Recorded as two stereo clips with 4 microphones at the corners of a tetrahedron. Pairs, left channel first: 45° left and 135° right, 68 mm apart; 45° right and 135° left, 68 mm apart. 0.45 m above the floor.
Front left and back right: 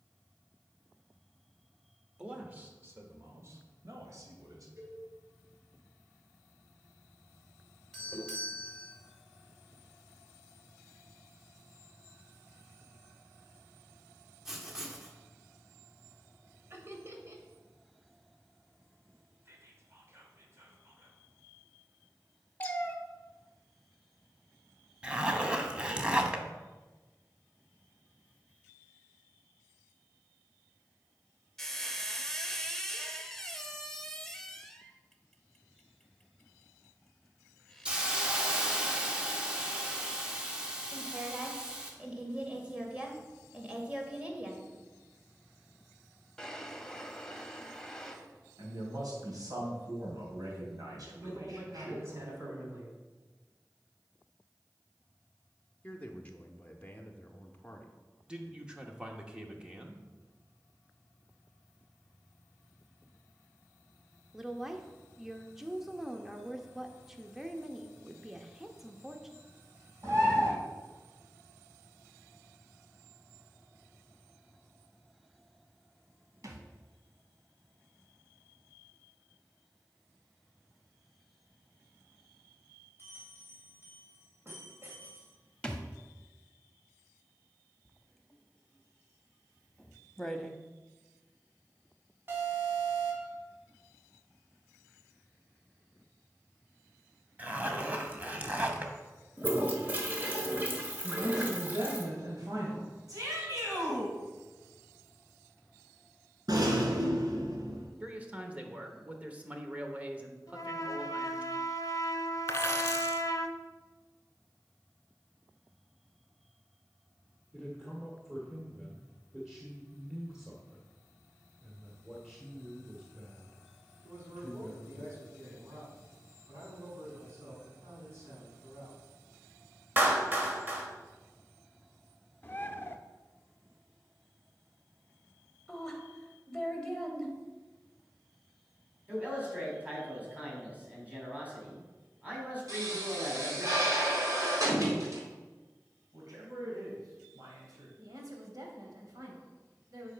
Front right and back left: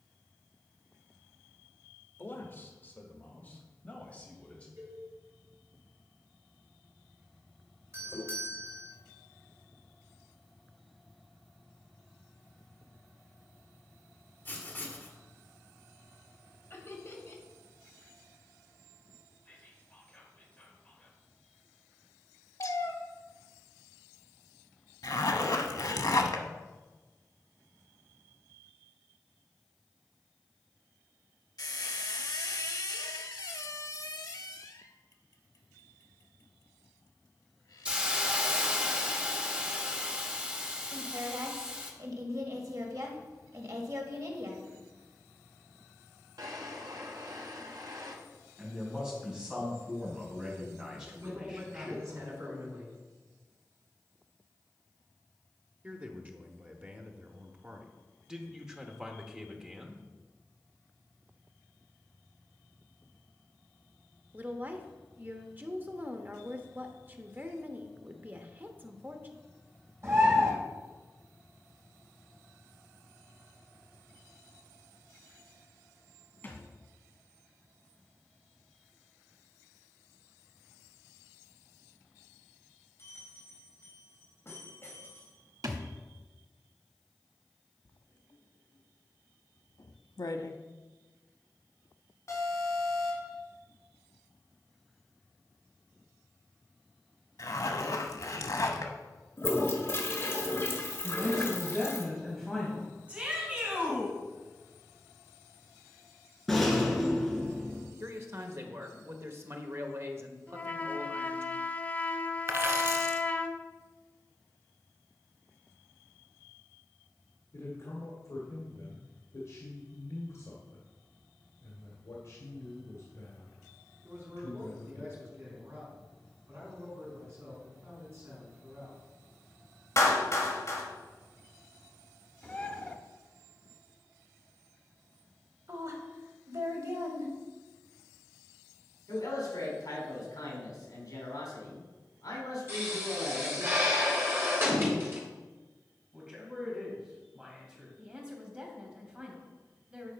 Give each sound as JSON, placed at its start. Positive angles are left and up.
{"t": 2.2, "sound": "a man speaking", "azimuth_deg": -70, "distance_m": 1.2}
{"t": 4.8, "sound": "a cowbell", "azimuth_deg": -175, "distance_m": 4.0}
{"t": 7.9, "sound": "a doorbell", "azimuth_deg": 125, "distance_m": 2.5}
{"t": 14.4, "sound": "writing", "azimuth_deg": -55, "distance_m": 1.4}
{"t": 16.7, "sound": "laughter", "azimuth_deg": -90, "distance_m": 1.7}
{"t": 19.4, "sound": "whispering", "azimuth_deg": -105, "distance_m": 1.8}
{"t": 22.6, "sound": "a cat meowing", "azimuth_deg": -15, "distance_m": 0.7}
{"t": 25.0, "sound": "a zipper", "azimuth_deg": -60, "distance_m": 0.8}
{"t": 31.6, "sound": "a squeak", "azimuth_deg": -35, "distance_m": 0.7}
{"t": 37.9, "sound": "a hiss", "azimuth_deg": 180, "distance_m": 1.2}
{"t": 40.9, "sound": "a woman speaking", "azimuth_deg": 155, "distance_m": 1.8}
{"t": 46.4, "sound": "a drawer", "azimuth_deg": 125, "distance_m": 1.0}
{"t": 48.6, "sound": "a man speaking", "azimuth_deg": -145, "distance_m": 3.0}
{"t": 51.2, "sound": "a man speaking", "azimuth_deg": 180, "distance_m": 3.5}
{"t": 55.8, "sound": "a man speaking", "azimuth_deg": 95, "distance_m": 0.8}
{"t": 58.3, "sound": "a man speaking", "azimuth_deg": -175, "distance_m": 1.0}
{"t": 64.3, "sound": "a woman speaking", "azimuth_deg": 145, "distance_m": 0.8}
{"t": 70.0, "sound": "a bird", "azimuth_deg": -175, "distance_m": 4.0}
{"t": 76.4, "sound": "a thud", "azimuth_deg": -105, "distance_m": 1.8}
{"t": 83.0, "sound": "a bell", "azimuth_deg": -90, "distance_m": 2.5}
{"t": 85.6, "sound": "a thud", "azimuth_deg": 120, "distance_m": 1.0}
{"t": 87.8, "sound": "writing", "azimuth_deg": -40, "distance_m": 0.6}
{"t": 92.3, "sound": "an alarm", "azimuth_deg": -80, "distance_m": 2.0}
{"t": 97.4, "sound": "a zipper", "azimuth_deg": -70, "distance_m": 1.0}
{"t": 99.4, "sound": "a toilet flushing", "azimuth_deg": -80, "distance_m": 1.4}
{"t": 101.0, "sound": "a woman speaking", "azimuth_deg": -130, "distance_m": 2.0}
{"t": 103.1, "sound": "a shout", "azimuth_deg": -155, "distance_m": 3.5}
{"t": 106.5, "sound": "a rattle", "azimuth_deg": -130, "distance_m": 1.9}
{"t": 108.0, "sound": "a man speaking", "azimuth_deg": 165, "distance_m": 1.1}
{"t": 110.5, "sound": "a trumpet", "azimuth_deg": 20, "distance_m": 0.7}
{"t": 112.5, "sound": "a dropped coin", "azimuth_deg": 90, "distance_m": 1.1}
{"t": 117.5, "sound": "a man speaking", "azimuth_deg": -50, "distance_m": 1.6}
{"t": 124.0, "sound": "a man speaking", "azimuth_deg": -175, "distance_m": 4.0}
{"t": 130.0, "sound": "a clap", "azimuth_deg": -80, "distance_m": 1.7}
{"t": 132.4, "sound": "a bird", "azimuth_deg": 15, "distance_m": 0.6}
{"t": 135.7, "sound": "a woman speaking", "azimuth_deg": 125, "distance_m": 2.0}
{"t": 139.1, "sound": "a man speaking", "azimuth_deg": -65, "distance_m": 3.5}
{"t": 142.7, "sound": "a pop", "azimuth_deg": -170, "distance_m": 4.0}
{"t": 146.1, "sound": "a man speaking", "azimuth_deg": -145, "distance_m": 3.0}
{"t": 148.0, "sound": "a woman speaking", "azimuth_deg": -150, "distance_m": 2.5}